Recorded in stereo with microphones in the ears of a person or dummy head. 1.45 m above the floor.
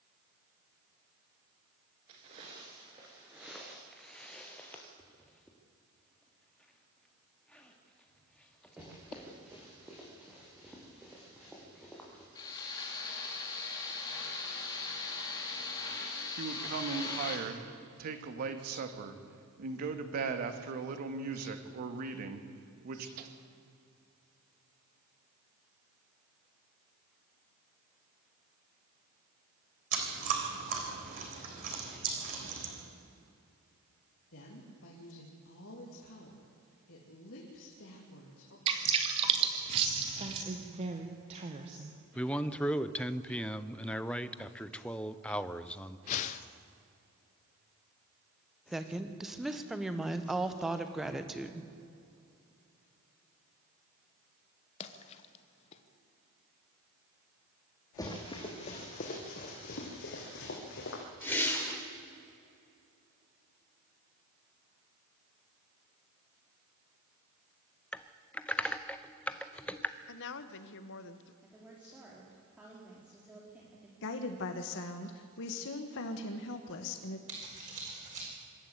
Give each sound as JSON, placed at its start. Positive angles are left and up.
{"t": 2.1, "sound": "footsteps", "side_deg": -20, "distance_m": 1.5}
{"t": 5.0, "sound": "a zipper", "side_deg": 5, "distance_m": 2.0}
{"t": 8.8, "sound": "running footsteps", "side_deg": -10, "distance_m": 5.5}
{"t": 12.3, "sound": "sawing", "side_deg": 25, "distance_m": 2.5}
{"t": 16.4, "sound": "a man speaking", "side_deg": -50, "distance_m": 1.8}
{"t": 23.2, "sound": "a microwave", "side_deg": -55, "distance_m": 1.9}
{"t": 29.9, "sound": "chewing", "side_deg": -45, "distance_m": 3.5}
{"t": 34.3, "sound": "a woman speaking", "side_deg": 80, "distance_m": 3.0}
{"t": 38.7, "sound": "dripping", "side_deg": -30, "distance_m": 1.8}
{"t": 40.2, "sound": "a woman speaking", "side_deg": -35, "distance_m": 1.4}
{"t": 42.1, "sound": "a man speaking", "side_deg": 5, "distance_m": 0.6}
{"t": 46.1, "sound": "a whoosh", "side_deg": 45, "distance_m": 0.8}
{"t": 48.7, "sound": "a woman speaking", "side_deg": -5, "distance_m": 1.2}
{"t": 54.8, "sound": "a splash", "side_deg": 35, "distance_m": 1.1}
{"t": 58.0, "sound": "running footsteps", "side_deg": 20, "distance_m": 3.5}
{"t": 61.2, "sound": "a whoosh", "side_deg": 10, "distance_m": 2.0}
{"t": 67.9, "sound": "typing on a keyboard", "side_deg": 10, "distance_m": 0.7}
{"t": 70.1, "sound": "a woman speaking", "side_deg": 70, "distance_m": 1.1}
{"t": 71.4, "sound": "a woman speaking", "side_deg": -10, "distance_m": 3.0}
{"t": 74.0, "sound": "a woman speaking", "side_deg": 75, "distance_m": 1.2}
{"t": 77.3, "sound": "scissors", "side_deg": -35, "distance_m": 5.5}